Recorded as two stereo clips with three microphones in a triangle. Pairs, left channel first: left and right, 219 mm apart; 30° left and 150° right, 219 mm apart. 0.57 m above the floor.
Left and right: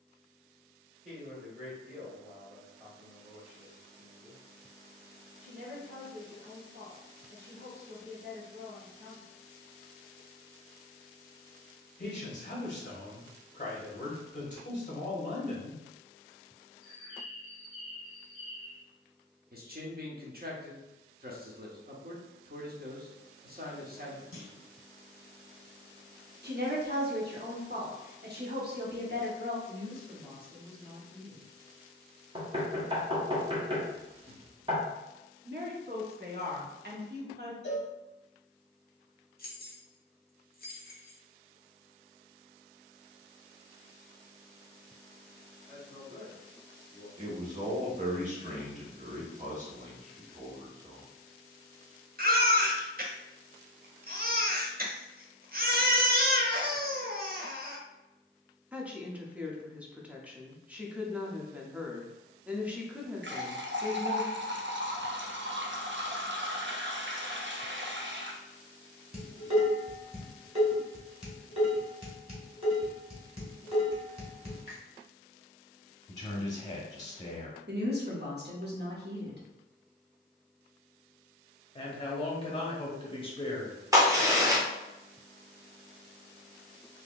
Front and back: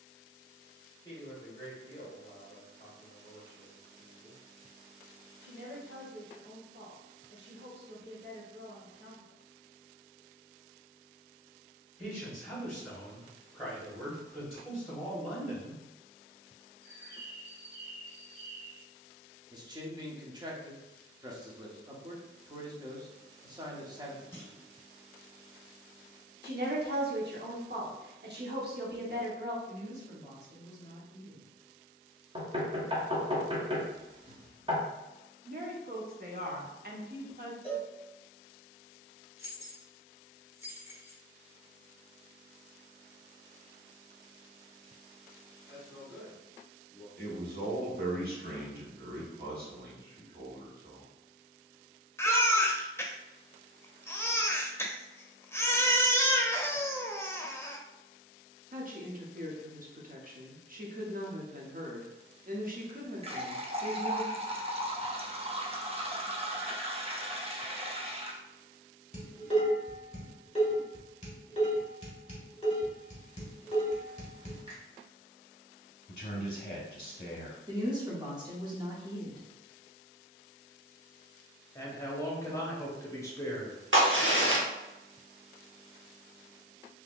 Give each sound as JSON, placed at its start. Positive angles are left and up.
{"t": 1.1, "sound": "a man speaking", "azimuth_deg": -35, "distance_m": 1.5}
{"t": 5.4, "sound": "a woman speaking", "azimuth_deg": -125, "distance_m": 1.4}
{"t": 12.0, "sound": "a man speaking", "azimuth_deg": 115, "distance_m": 1.3}
{"t": 16.8, "sound": "a bird", "azimuth_deg": -40, "distance_m": 2.0}
{"t": 19.5, "sound": "a man speaking", "azimuth_deg": -85, "distance_m": 0.9}
{"t": 24.3, "sound": "a clunk", "azimuth_deg": 110, "distance_m": 1.1}
{"t": 26.4, "sound": "a woman speaking", "azimuth_deg": -120, "distance_m": 1.0}
{"t": 29.7, "sound": "a woman speaking", "azimuth_deg": -30, "distance_m": 1.4}
{"t": 32.4, "sound": "knocking", "azimuth_deg": -120, "distance_m": 0.9}
{"t": 35.5, "sound": "a woman speaking", "azimuth_deg": -115, "distance_m": 1.1}
{"t": 37.6, "sound": "a cowbell", "azimuth_deg": 110, "distance_m": 1.4}
{"t": 39.4, "sound": "keys jangling", "azimuth_deg": 135, "distance_m": 1.1}
{"t": 45.7, "sound": "a man speaking", "azimuth_deg": -80, "distance_m": 1.8}
{"t": 47.2, "sound": "a man speaking", "azimuth_deg": -135, "distance_m": 1.5}
{"t": 52.2, "sound": "a baby crying", "azimuth_deg": -50, "distance_m": 0.6}
{"t": 58.7, "sound": "a woman speaking", "azimuth_deg": -170, "distance_m": 0.8}
{"t": 63.2, "sound": "a running tap", "azimuth_deg": -90, "distance_m": 0.7}
{"t": 69.1, "sound": "dishes clattering", "azimuth_deg": -30, "distance_m": 1.5}
{"t": 74.7, "sound": "a finger snap", "azimuth_deg": -85, "distance_m": 1.6}
{"t": 76.1, "sound": "a man speaking", "azimuth_deg": 30, "distance_m": 0.8}
{"t": 77.7, "sound": "a woman speaking", "azimuth_deg": -85, "distance_m": 1.0}
{"t": 81.8, "sound": "a man speaking", "azimuth_deg": 85, "distance_m": 1.0}
{"t": 83.9, "sound": "a crack", "azimuth_deg": -165, "distance_m": 0.9}